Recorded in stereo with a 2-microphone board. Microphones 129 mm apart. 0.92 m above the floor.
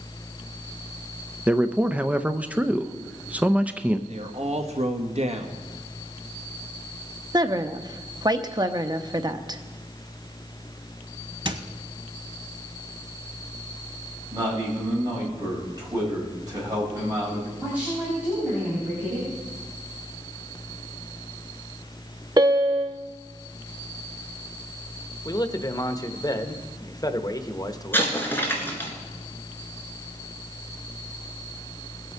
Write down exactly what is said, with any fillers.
Their report, however, was true. So much keen. They are all thrown down. Clever enough. Quite clever enough for that. Not even a Nightbird twittered to help him out. What shall I do when I am implicated? We lifted him onto the bed. Featherweight he was to lift.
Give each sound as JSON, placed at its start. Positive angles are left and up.
{"t": 1.5, "sound": "a man speaking", "side_deg": -10, "distance_m": 0.6}
{"t": 4.1, "sound": "a man speaking", "side_deg": -55, "distance_m": 1.4}
{"t": 7.3, "sound": "a woman speaking", "side_deg": -30, "distance_m": 0.9}
{"t": 11.4, "sound": "a squeak", "side_deg": -40, "distance_m": 1.0}
{"t": 14.3, "sound": "a man speaking", "side_deg": -30, "distance_m": 6.0}
{"t": 17.6, "sound": "a woman speaking", "side_deg": -10, "distance_m": 5.5}
{"t": 22.4, "sound": "a piano", "side_deg": -30, "distance_m": 0.7}
{"t": 25.2, "sound": "a man speaking", "side_deg": 30, "distance_m": 0.9}
{"t": 27.9, "sound": "an explosion", "side_deg": 15, "distance_m": 2.5}